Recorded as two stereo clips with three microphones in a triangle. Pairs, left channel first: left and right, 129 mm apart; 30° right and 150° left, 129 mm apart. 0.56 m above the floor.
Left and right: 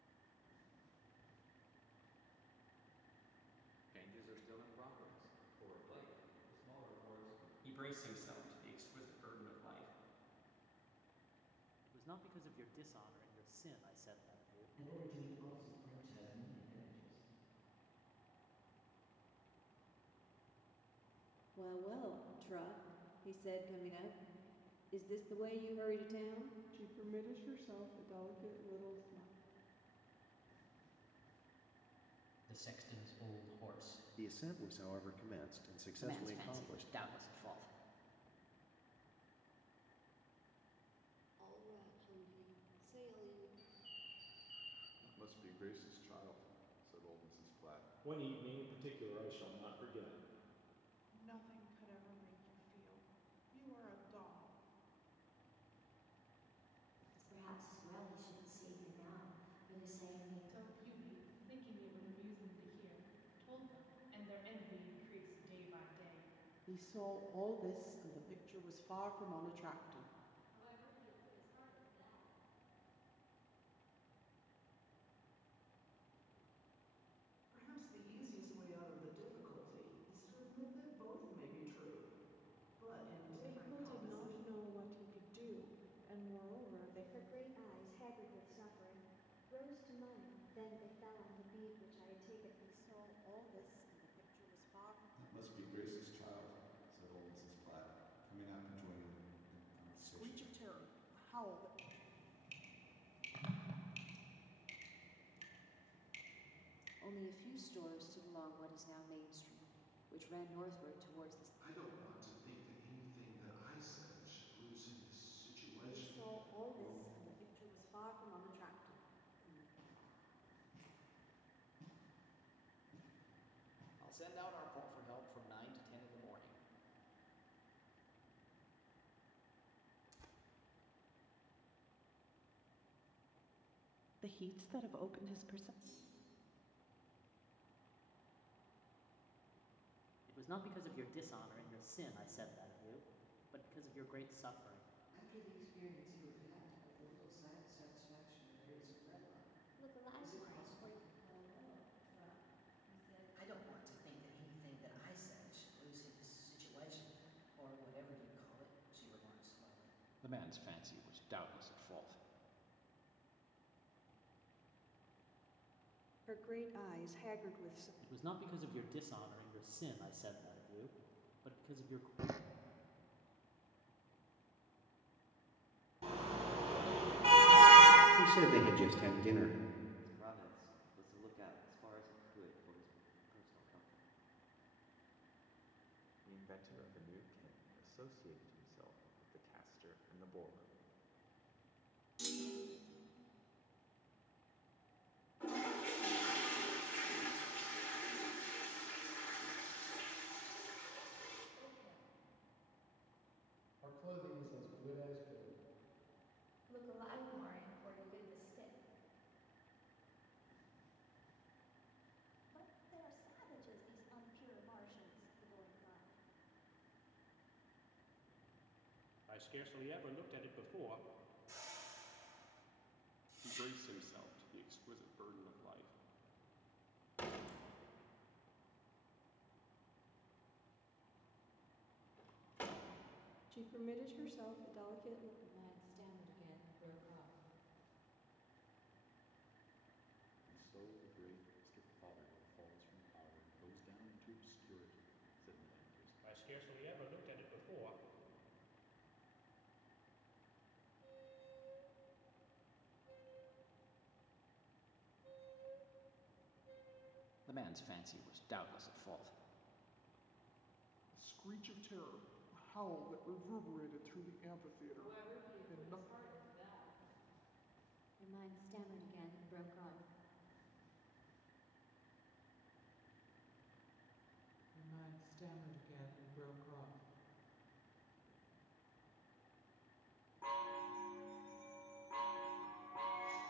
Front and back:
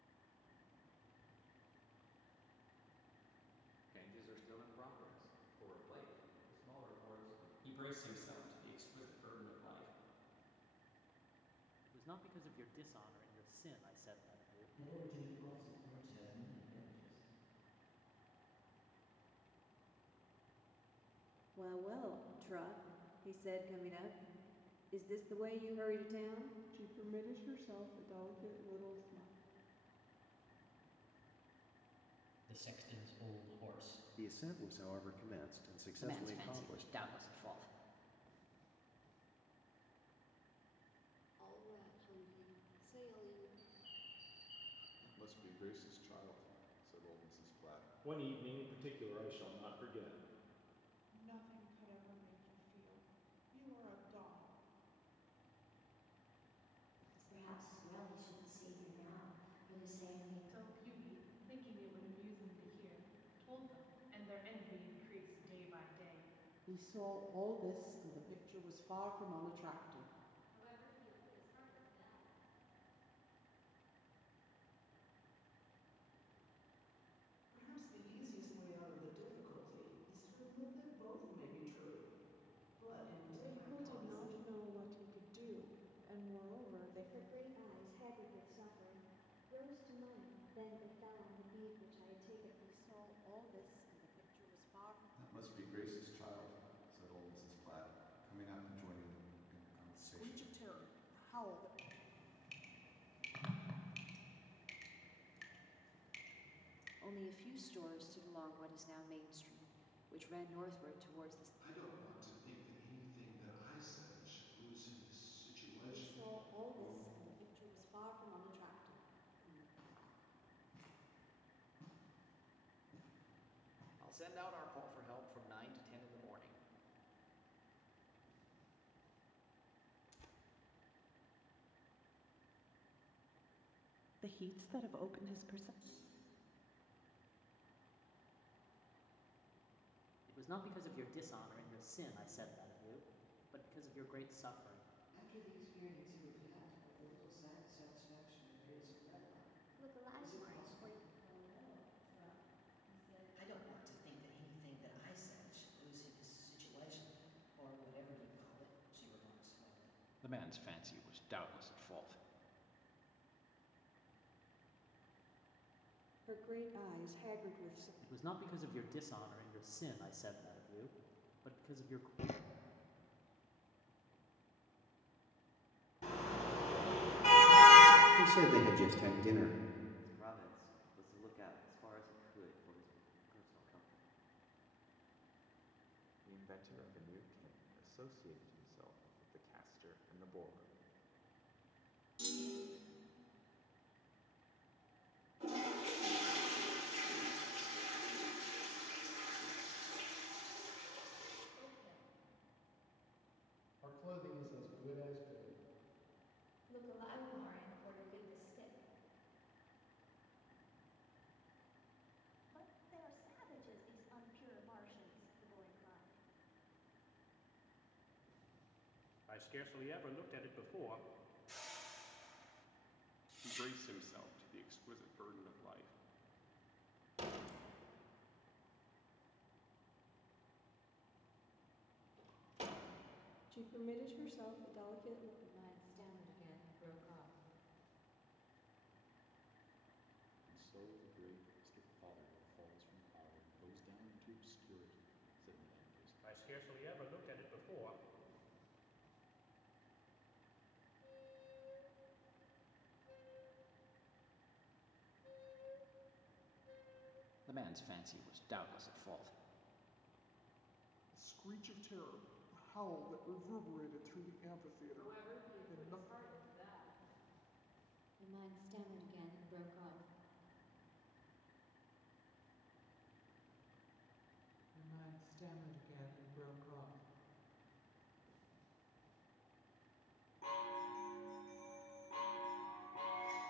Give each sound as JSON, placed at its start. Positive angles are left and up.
{"t": 3.9, "sound": "a man speaking", "azimuth_deg": -10, "distance_m": 1.3}
{"t": 7.6, "sound": "a man speaking", "azimuth_deg": 5, "distance_m": 3.5}
{"t": 11.8, "sound": "a man speaking", "azimuth_deg": -145, "distance_m": 0.9}
{"t": 14.8, "sound": "a man speaking", "azimuth_deg": 0, "distance_m": 5.0}
{"t": 21.6, "sound": "a woman speaking", "azimuth_deg": 85, "distance_m": 1.1}
{"t": 26.7, "sound": "a woman speaking", "azimuth_deg": -155, "distance_m": 0.8}
{"t": 32.5, "sound": "a man speaking", "azimuth_deg": 150, "distance_m": 2.5}
{"t": 34.2, "sound": "a man speaking", "azimuth_deg": 25, "distance_m": 0.6}
{"t": 36.0, "sound": "a man speaking", "azimuth_deg": -145, "distance_m": 1.2}
{"t": 41.4, "sound": "a woman speaking", "azimuth_deg": -70, "distance_m": 1.3}
{"t": 43.6, "sound": "a bird", "azimuth_deg": 180, "distance_m": 1.2}
{"t": 45.0, "sound": "a man speaking", "azimuth_deg": -15, "distance_m": 1.4}
{"t": 48.0, "sound": "a man speaking", "azimuth_deg": -135, "distance_m": 1.2}
{"t": 51.1, "sound": "a woman speaking", "azimuth_deg": 170, "distance_m": 2.0}
{"t": 57.1, "sound": "a woman speaking", "azimuth_deg": -20, "distance_m": 5.0}
{"t": 60.5, "sound": "a woman speaking", "azimuth_deg": -130, "distance_m": 3.5}
{"t": 66.7, "sound": "a woman speaking", "azimuth_deg": 175, "distance_m": 0.9}
{"t": 70.5, "sound": "a woman speaking", "azimuth_deg": -50, "distance_m": 6.0}
{"t": 77.5, "sound": "a woman speaking", "azimuth_deg": -10, "distance_m": 5.0}
{"t": 83.3, "sound": "a woman speaking", "azimuth_deg": -155, "distance_m": 1.6}
{"t": 87.1, "sound": "a woman speaking", "azimuth_deg": 170, "distance_m": 1.3}
{"t": 92.6, "sound": "a woman speaking", "azimuth_deg": -140, "distance_m": 1.2}
{"t": 95.2, "sound": "a man speaking", "azimuth_deg": -110, "distance_m": 3.5}
{"t": 99.9, "sound": "a woman speaking", "azimuth_deg": -45, "distance_m": 1.0}
{"t": 101.8, "sound": "dripping", "azimuth_deg": -115, "distance_m": 1.5}
{"t": 107.0, "sound": "a woman speaking", "azimuth_deg": 55, "distance_m": 1.1}
{"t": 111.6, "sound": "a man speaking", "azimuth_deg": -20, "distance_m": 5.0}
{"t": 115.9, "sound": "a woman speaking", "azimuth_deg": 160, "distance_m": 1.8}
{"t": 119.8, "sound": "footsteps", "azimuth_deg": -115, "distance_m": 4.0}
{"t": 124.0, "sound": "a man speaking", "azimuth_deg": 75, "distance_m": 1.2}
{"t": 130.1, "sound": "tearing paper", "azimuth_deg": -30, "distance_m": 1.1}
{"t": 134.2, "sound": "a woman speaking", "azimuth_deg": -155, "distance_m": 0.6}
{"t": 135.8, "sound": "a clunk", "azimuth_deg": -80, "distance_m": 3.5}
{"t": 140.3, "sound": "a man speaking", "azimuth_deg": 25, "distance_m": 1.0}
{"t": 145.1, "sound": "a man speaking", "azimuth_deg": -25, "distance_m": 7.0}
{"t": 149.8, "sound": "a woman speaking", "azimuth_deg": 100, "distance_m": 1.2}
{"t": 151.2, "sound": "a woman speaking", "azimuth_deg": 0, "distance_m": 6.5}
{"t": 153.3, "sound": "a man speaking", "azimuth_deg": -20, "distance_m": 2.5}
{"t": 160.2, "sound": "a man speaking", "azimuth_deg": -110, "distance_m": 0.9}
{"t": 166.3, "sound": "a woman speaking", "azimuth_deg": 180, "distance_m": 1.0}
{"t": 168.0, "sound": "a man speaking", "azimuth_deg": -80, "distance_m": 0.9}
{"t": 172.2, "sound": "a door slam", "azimuth_deg": -30, "distance_m": 0.5}
{"t": 176.0, "sound": "a car horn", "azimuth_deg": -50, "distance_m": 2.5}
{"t": 178.2, "sound": "a man speaking", "azimuth_deg": -160, "distance_m": 1.4}
{"t": 180.0, "sound": "a man speaking", "azimuth_deg": -85, "distance_m": 1.0}
{"t": 186.3, "sound": "a man speaking", "azimuth_deg": -150, "distance_m": 1.1}
{"t": 192.2, "sound": "a clunk", "azimuth_deg": 180, "distance_m": 1.2}
{"t": 195.4, "sound": "a toilet flushing", "azimuth_deg": 165, "distance_m": 1.4}
{"t": 201.6, "sound": "a woman speaking", "azimuth_deg": -140, "distance_m": 2.5}
{"t": 203.8, "sound": "a man speaking", "azimuth_deg": -50, "distance_m": 2.5}
{"t": 206.7, "sound": "a woman speaking", "azimuth_deg": -20, "distance_m": 3.0}
{"t": 212.5, "sound": "a woman speaking", "azimuth_deg": 45, "distance_m": 1.5}
{"t": 219.3, "sound": "a man speaking", "azimuth_deg": -90, "distance_m": 1.0}
{"t": 221.5, "sound": "a whoosh", "azimuth_deg": -115, "distance_m": 0.8}
{"t": 223.4, "sound": "a man speaking", "azimuth_deg": -105, "distance_m": 0.9}
{"t": 227.2, "sound": "a door slam", "azimuth_deg": 165, "distance_m": 1.2}
{"t": 233.5, "sound": "a woman speaking", "azimuth_deg": -5, "distance_m": 1.1}
{"t": 235.4, "sound": "a woman speaking", "azimuth_deg": -105, "distance_m": 2.0}
{"t": 240.5, "sound": "a man speaking", "azimuth_deg": 155, "distance_m": 1.2}
{"t": 246.2, "sound": "a man speaking", "azimuth_deg": -95, "distance_m": 1.8}
{"t": 251.0, "sound": "a squeak", "azimuth_deg": -50, "distance_m": 0.9}
{"t": 257.5, "sound": "a man speaking", "azimuth_deg": 125, "distance_m": 0.8}
{"t": 261.1, "sound": "a woman speaking", "azimuth_deg": 20, "distance_m": 0.8}
{"t": 265.0, "sound": "a woman speaking", "azimuth_deg": -95, "distance_m": 1.9}
{"t": 268.2, "sound": "a woman speaking", "azimuth_deg": 160, "distance_m": 1.5}
{"t": 274.7, "sound": "a woman speaking", "azimuth_deg": 25, "distance_m": 2.0}
{"t": 280.4, "sound": "a chime", "azimuth_deg": -15, "distance_m": 5.5}